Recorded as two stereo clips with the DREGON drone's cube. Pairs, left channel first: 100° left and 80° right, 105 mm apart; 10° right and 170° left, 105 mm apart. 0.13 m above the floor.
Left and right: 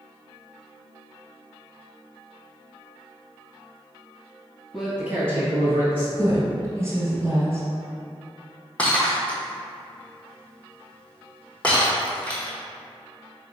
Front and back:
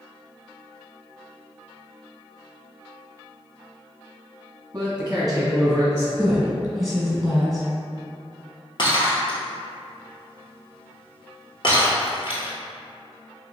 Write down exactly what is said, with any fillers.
We'll let the caretaker over at the... Good. He says it does.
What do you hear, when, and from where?
4.7 s a man speaking: 165° right, 1.1 m; by 6.1 s 80° right, 1.7 m
6.2 s a woman speaking: 105° right, 1.6 m
8.8 s breaking glass: 25° left, 1.1 m